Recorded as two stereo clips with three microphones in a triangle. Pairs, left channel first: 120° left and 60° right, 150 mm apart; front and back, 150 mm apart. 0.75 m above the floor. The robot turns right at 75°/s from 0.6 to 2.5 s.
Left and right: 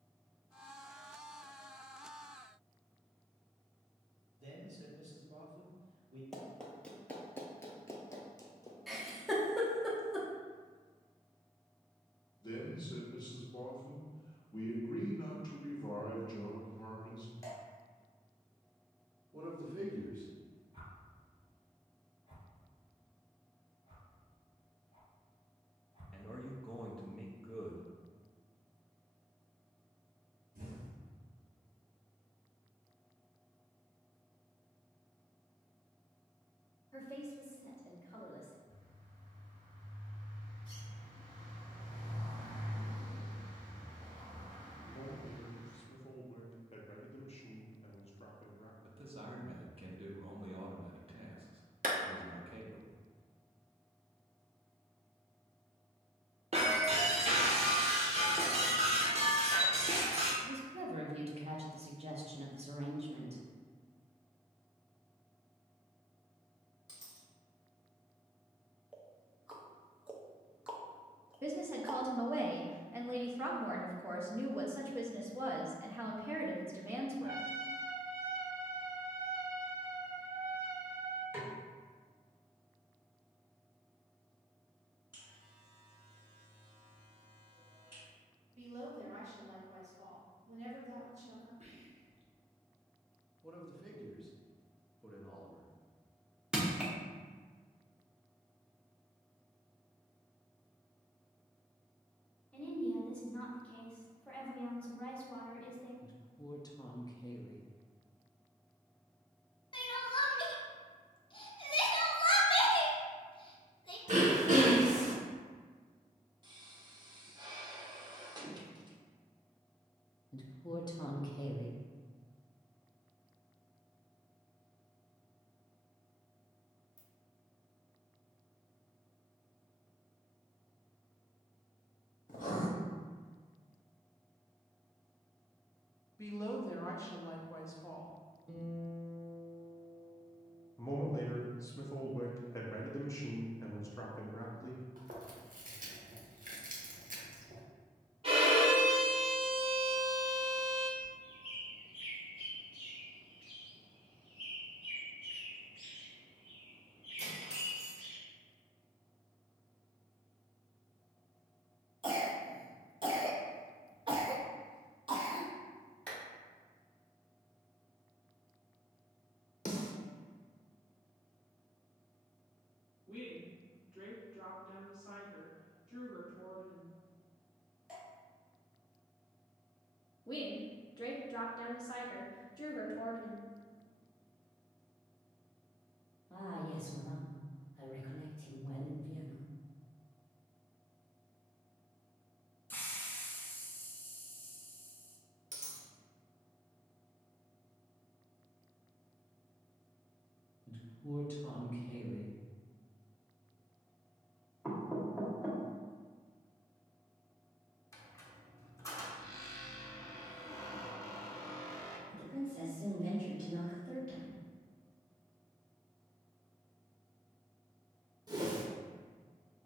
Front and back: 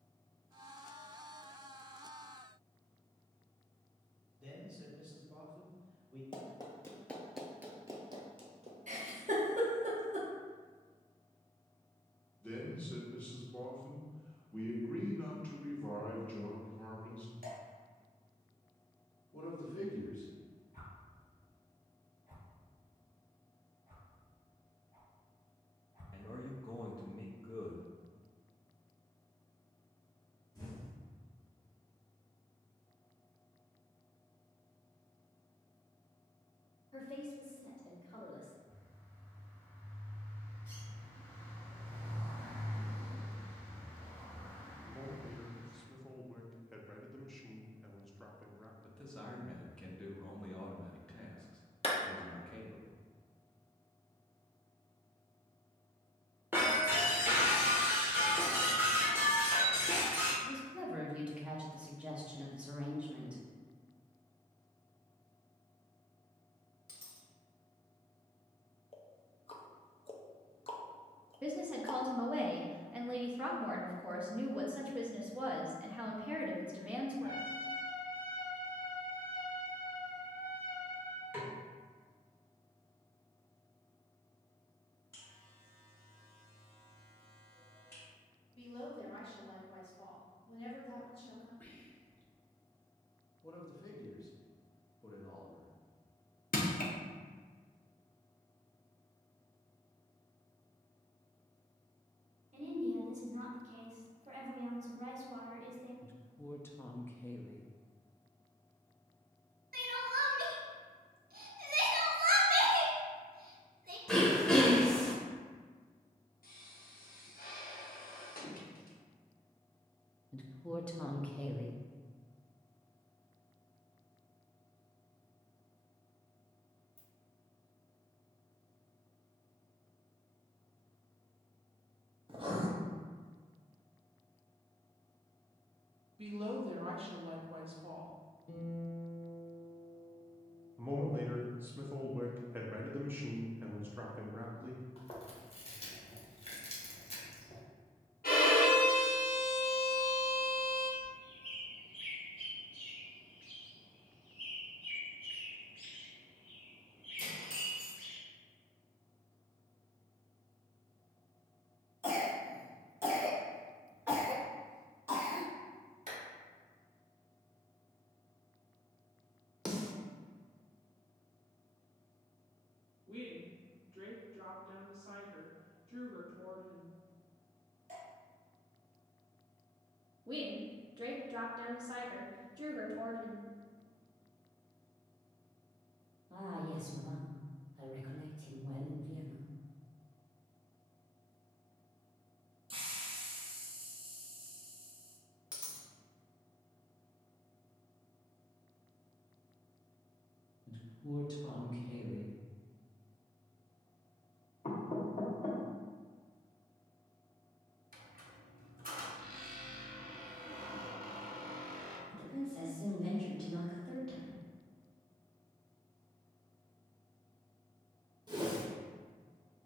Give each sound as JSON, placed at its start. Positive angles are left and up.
{"t": 4.4, "sound": "a man speaking", "azimuth_deg": -100, "distance_m": 1.3}
{"t": 6.3, "sound": "running footsteps", "azimuth_deg": 30, "distance_m": 0.9}
{"t": 8.9, "sound": "a giggle", "azimuth_deg": -150, "distance_m": 0.8}
{"t": 12.4, "sound": "a man speaking", "azimuth_deg": 75, "distance_m": 1.0}
{"t": 17.4, "sound": "dripping", "azimuth_deg": -170, "distance_m": 1.0}
{"t": 19.3, "sound": "a man speaking", "azimuth_deg": 0, "distance_m": 1.6}
{"t": 20.7, "sound": "a whoosh", "azimuth_deg": -10, "distance_m": 1.8}
{"t": 26.1, "sound": "a man speaking", "azimuth_deg": 40, "distance_m": 0.5}
{"t": 30.6, "sound": "an explosion", "azimuth_deg": -65, "distance_m": 1.3}
{"t": 36.9, "sound": "a woman speaking", "azimuth_deg": 60, "distance_m": 1.1}
{"t": 38.7, "sound": "a bird", "azimuth_deg": 70, "distance_m": 1.1}
{"t": 44.9, "sound": "a man speaking", "azimuth_deg": 90, "distance_m": 0.7}
{"t": 48.8, "sound": "a man speaking", "azimuth_deg": -80, "distance_m": 0.8}
{"t": 51.8, "sound": "a clap", "azimuth_deg": -45, "distance_m": 0.7}
{"t": 56.5, "sound": "breaking glass", "azimuth_deg": -105, "distance_m": 0.7}
{"t": 60.4, "sound": "a woman speaking", "azimuth_deg": -100, "distance_m": 0.7}
{"t": 66.9, "sound": "a dropped coin", "azimuth_deg": 0, "distance_m": 1.0}
{"t": 68.9, "sound": "ticking", "azimuth_deg": 20, "distance_m": 0.5}
{"t": 71.4, "sound": "a woman speaking", "azimuth_deg": -115, "distance_m": 0.7}
{"t": 77.2, "sound": "a trumpet", "azimuth_deg": -5, "distance_m": 1.0}
{"t": 81.3, "sound": "a snare drum", "azimuth_deg": -120, "distance_m": 1.0}
{"t": 85.1, "sound": "a buzzer", "azimuth_deg": 70, "distance_m": 1.6}
{"t": 88.6, "sound": "a woman speaking", "azimuth_deg": -40, "distance_m": 1.4}
{"t": 91.6, "sound": "whispering", "azimuth_deg": -75, "distance_m": 0.8}
{"t": 93.4, "sound": "a man speaking", "azimuth_deg": 35, "distance_m": 0.7}
{"t": 96.5, "sound": "crushing", "azimuth_deg": 25, "distance_m": 0.7}
{"t": 102.5, "sound": "a woman speaking", "azimuth_deg": -160, "distance_m": 1.2}
{"t": 106.0, "sound": "a woman speaking", "azimuth_deg": 70, "distance_m": 0.5}
{"t": 109.7, "sound": "crying", "azimuth_deg": 180, "distance_m": 0.6}
{"t": 114.1, "sound": "throat clearing", "azimuth_deg": -85, "distance_m": 0.7}
{"t": 116.4, "sound": "a pop", "azimuth_deg": 0, "distance_m": 0.6}
{"t": 120.3, "sound": "a woman speaking", "azimuth_deg": 80, "distance_m": 0.5}
{"t": 127.0, "sound": "a ringtone", "azimuth_deg": -165, "distance_m": 1.4}
{"t": 132.3, "sound": "writing", "azimuth_deg": 130, "distance_m": 0.8}
{"t": 136.2, "sound": "a woman speaking", "azimuth_deg": 180, "distance_m": 0.7}
{"t": 138.5, "sound": "a guitar", "azimuth_deg": 25, "distance_m": 0.7}
{"t": 140.8, "sound": "a man speaking", "azimuth_deg": 130, "distance_m": 0.6}
{"t": 145.0, "sound": "chewing", "azimuth_deg": -45, "distance_m": 0.8}
{"t": 148.2, "sound": "a violin", "azimuth_deg": -10, "distance_m": 0.9}
{"t": 151.0, "sound": "a bird", "azimuth_deg": 80, "distance_m": 1.3}
{"t": 157.2, "sound": "cutlery clinking", "azimuth_deg": -20, "distance_m": 1.0}
{"t": 162.0, "sound": "a cough", "azimuth_deg": -110, "distance_m": 1.4}
{"t": 166.1, "sound": "a clap", "azimuth_deg": -160, "distance_m": 1.6}
{"t": 169.7, "sound": "a snare drum", "azimuth_deg": 95, "distance_m": 0.8}
{"t": 173.1, "sound": "a woman speaking", "azimuth_deg": -145, "distance_m": 1.7}
{"t": 177.9, "sound": "dripping", "azimuth_deg": -145, "distance_m": 1.7}
{"t": 180.3, "sound": "a woman speaking", "azimuth_deg": 155, "distance_m": 0.6}
{"t": 186.3, "sound": "a woman speaking", "azimuth_deg": -165, "distance_m": 1.1}
{"t": 192.7, "sound": "a hiss", "azimuth_deg": -170, "distance_m": 0.5}
{"t": 195.5, "sound": "a dropped coin", "azimuth_deg": -100, "distance_m": 0.9}
{"t": 200.7, "sound": "a woman speaking", "azimuth_deg": 50, "distance_m": 0.9}
{"t": 204.6, "sound": "knocking", "azimuth_deg": 30, "distance_m": 1.1}
{"t": 207.9, "sound": "a squeak", "azimuth_deg": -170, "distance_m": 0.7}
{"t": 212.1, "sound": "a woman speaking", "azimuth_deg": -85, "distance_m": 1.8}
{"t": 218.3, "sound": "a whoosh", "azimuth_deg": -125, "distance_m": 0.7}